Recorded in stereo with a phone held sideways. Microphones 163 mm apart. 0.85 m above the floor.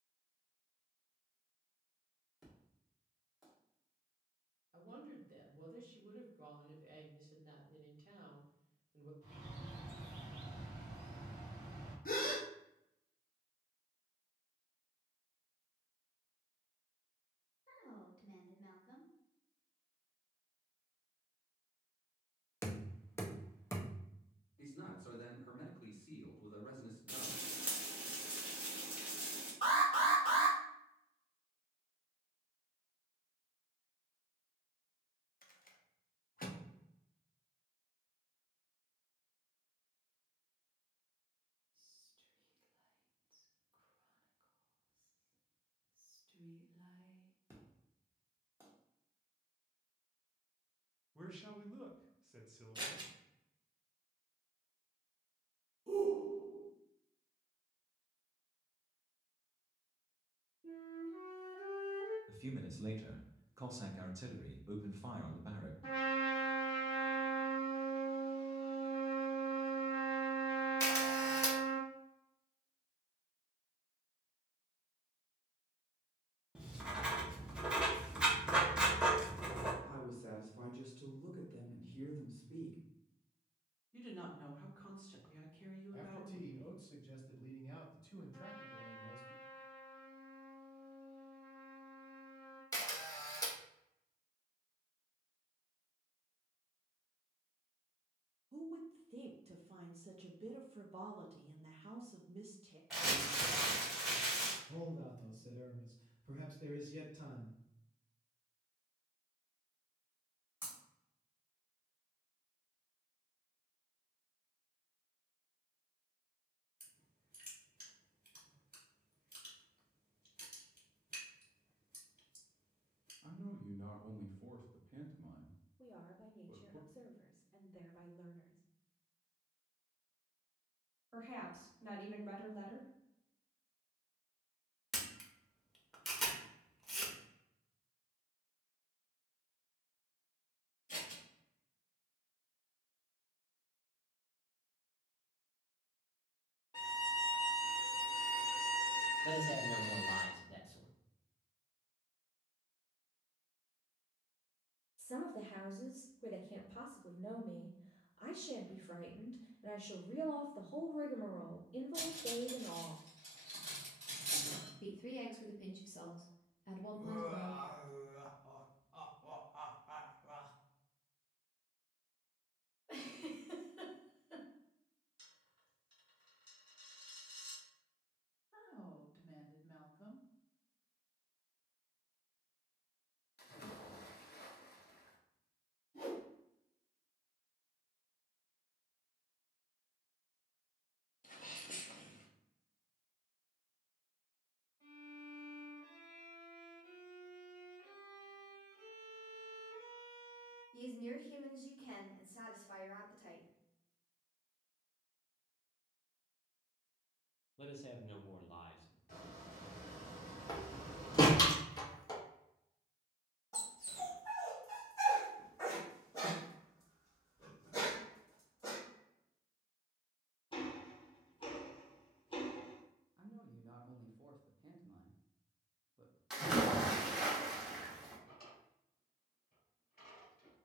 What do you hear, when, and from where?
2.4 s an explosion: centre (ahead or behind), 1.4 m
4.7 s a woman speaking: 60° right (ahead or behind), 1.1 m
9.2 s a bird: 45° left (ahead or behind), 1.5 m
12.1 s a gasp: 65° left (ahead or behind), 0.6 m
17.7 s a woman speaking: 50° left (ahead or behind), 1.9 m
22.6 s knocking: 15° left (ahead or behind), 0.6 m
24.6 s a man speaking: 50° left (ahead or behind), 1.6 m
27.1 s frying: 10° right (ahead or behind), 1.0 m
29.6 s an alarm: 35° left (ahead or behind), 1.6 m
35.4 s a rattle: 60° left (ahead or behind), 0.5 m
41.7 s whispering: 30° right (ahead or behind), 1.0 m
47.5 s an explosion: 15° right (ahead or behind), 0.8 m
51.1 s a man speaking: 5° right (ahead or behind), 0.8 m
52.8 s scissors: 30° right (ahead or behind), 0.7 m
55.9 s a shout: 40° right (ahead or behind), 0.9 m
60.6 s a flute: 60° right (ahead or behind), 1.0 m
62.3 s a man speaking: 20° right (ahead or behind), 0.6 m
65.8 s a trumpet: 35° left (ahead or behind), 1.0 m
70.8 s a camera shutter: 20° left (ahead or behind), 0.9 m
76.5 s writing: 5° right (ahead or behind), 0.6 m
79.8 s a woman speaking: 50° right (ahead or behind), 1.5 m
83.9 s a woman speaking: 10° left (ahead or behind), 1.3 m
85.9 s a man speaking: 25° left (ahead or behind), 1.2 m
88.3 s a trumpet: 10° left (ahead or behind), 0.7 m
92.7 s a camera shutter: 20° left (ahead or behind), 0.8 m
98.5 s a woman speaking: 40° right (ahead or behind), 0.5 m
102.9 s crumpling: centre (ahead or behind), 1.6 m
104.7 s a man speaking: 50° right (ahead or behind), 1.1 m
110.6 s breaking glass: 10° right (ahead or behind), 1.5 m
116.8 s crushing: 65° right (ahead or behind), 1.5 m
123.2 s a man speaking: 55° right (ahead or behind), 0.8 m
125.8 s a woman speaking: 5° left (ahead or behind), 1.6 m
131.1 s a woman speaking: 15° right (ahead or behind), 1.6 m
134.9 s a camera shutter: centre (ahead or behind), 0.8 m
140.9 s scissors: 50° left (ahead or behind), 1.4 m
146.7 s a violin: 25° left (ahead or behind), 0.8 m
149.2 s a man speaking: 40° left (ahead or behind), 0.9 m
155.0 s a woman speaking: 45° left (ahead or behind), 1.6 m
161.9 s cutlery clinking: 45° right (ahead or behind), 1.1 m
164.8 s a woman speaking: 55° left (ahead or behind), 0.7 m
166.9 s laughter: 5° right (ahead or behind), 0.9 m
172.9 s a giggle: 5° left (ahead or behind), 1.9 m
175.2 s a dropped coin: 35° right (ahead or behind), 1.3 m
178.5 s a woman speaking: 20° left (ahead or behind), 1.3 m
183.4 s a splash: 80° left, 0.6 m
185.9 s a whoosh: 55° left (ahead or behind), 1.8 m
191.2 s a sneeze: 55° left (ahead or behind), 0.7 m
194.8 s a violin: 20° left (ahead or behind), 1.9 m
200.7 s a woman speaking: 60° left (ahead or behind), 1.5 m
207.6 s a man speaking: 40° left (ahead or behind), 0.6 m
209.1 s a squeak: 65° left (ahead or behind), 1.7 m
210.5 s a door slam: 25° left (ahead or behind), 0.6 m
213.5 s a dog barking: 20° left (ahead or behind), 1.5 m
220.5 s ticking: 35° left (ahead or behind), 0.5 m
223.2 s a man speaking: 30° right (ahead or behind), 0.7 m
226.3 s a splash: 5° right (ahead or behind), 0.9 m
228.3 s a drawer: 70° left (ahead or behind), 1.9 m